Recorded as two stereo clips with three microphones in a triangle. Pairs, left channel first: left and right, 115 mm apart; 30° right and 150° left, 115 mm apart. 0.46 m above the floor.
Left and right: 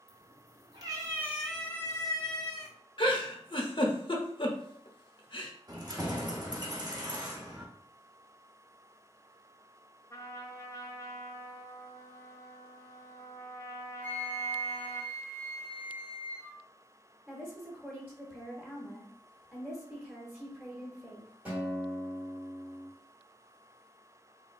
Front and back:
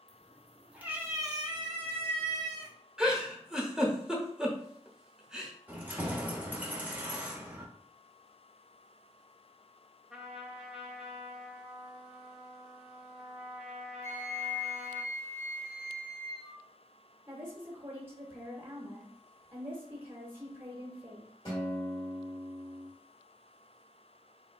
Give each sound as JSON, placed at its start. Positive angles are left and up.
{"t": 0.1, "sound": "a cat meowing", "azimuth_deg": -115, "distance_m": 0.9}
{"t": 3.0, "sound": "a giggle", "azimuth_deg": 65, "distance_m": 0.6}
{"t": 5.7, "sound": "keys jangling", "azimuth_deg": -135, "distance_m": 0.8}
{"t": 10.1, "sound": "a trumpet", "azimuth_deg": 70, "distance_m": 0.6}
{"t": 14.0, "sound": "a flute", "azimuth_deg": 140, "distance_m": 0.7}
{"t": 17.3, "sound": "a woman speaking", "azimuth_deg": -150, "distance_m": 0.8}
{"t": 21.4, "sound": "a guitar", "azimuth_deg": -15, "distance_m": 1.5}